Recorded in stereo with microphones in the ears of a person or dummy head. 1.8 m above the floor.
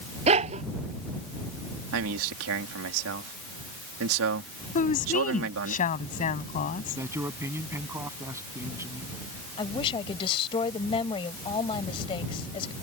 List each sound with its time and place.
0.3 s a dog barking: 40° right (ahead or behind)
1.9 s a man speaking: 80° right
4.8 s a woman speaking: 45° left (ahead or behind)
6.8 s a man speaking: 15° right (ahead or behind)
9.6 s a woman speaking: 30° left (ahead or behind)